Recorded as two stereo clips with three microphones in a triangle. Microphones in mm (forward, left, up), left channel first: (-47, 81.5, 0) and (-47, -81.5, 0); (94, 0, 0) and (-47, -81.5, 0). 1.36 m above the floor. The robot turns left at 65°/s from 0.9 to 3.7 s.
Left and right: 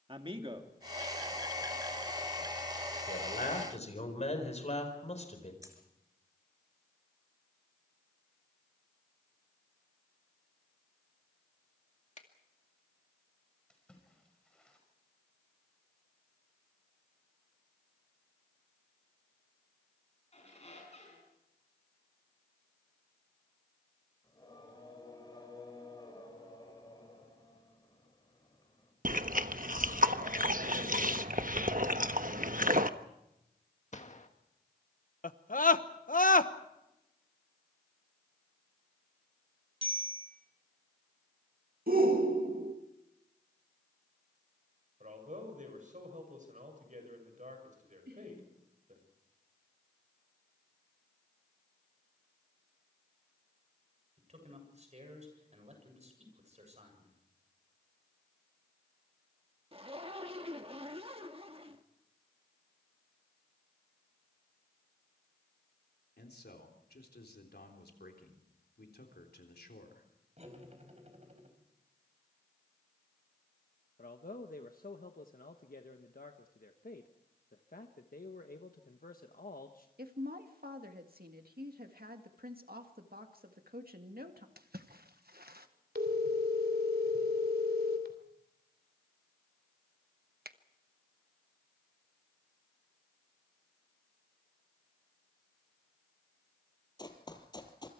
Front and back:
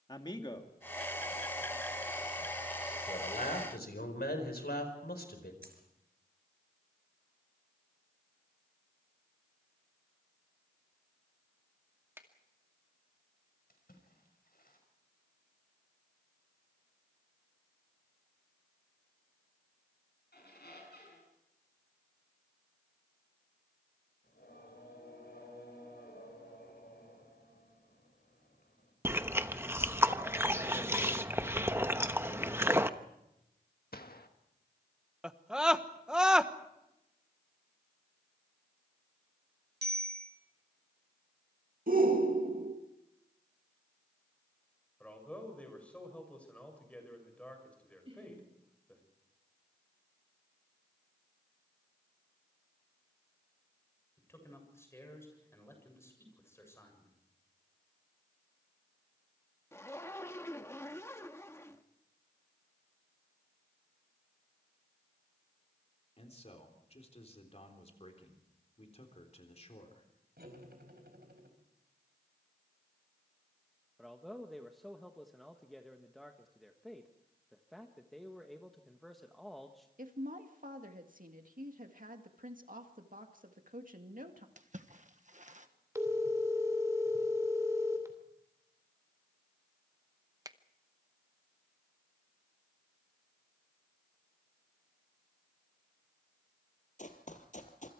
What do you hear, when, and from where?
0.1 s a man speaking: 35° right, 2 m
3.1 s a man speaking: 85° left, 4.5 m; by 5.5 s 45° left, 4.5 m
5.6 s a dropped coin: 160° right, 3.5 m
12.2 s a finger snap: 135° left, 2.5 m
13.7 s a splash: 5° left, 5.5 m
20.3 s a squeak: 40° left, 7.5 m
24.2 s singing: 25° left, 5.5 m
29.1 s chewing: 75° right, 0.9 m
33.9 s a gunshot: 50° left, 1.6 m
35.2 s a scream: 125° left, 1.2 m
39.8 s a bicycle bell: 145° right, 8.5 m
41.9 s a shout: 120° right, 2.0 m
45.0 s a man speaking: 50° right, 6.5 m
48.0 s laughter: 90° right, 3.5 m
54.2 s a man speaking: 45° right, 7 m
59.7 s a zipper: 40° right, 1.2 m
66.2 s a man speaking: 80° left, 3.5 m
70.4 s cutlery clinking: 140° right, 4.5 m
74.0 s a man speaking: 120° left, 1.2 m
80.0 s a woman speaking: 115° right, 2 m
84.6 s a splash: 110° right, 1.3 m
86.0 s a phone ringing: 80° right, 3 m
90.5 s a finger snap: 80° right, 0.9 m
97.0 s running footsteps: 35° left, 2 m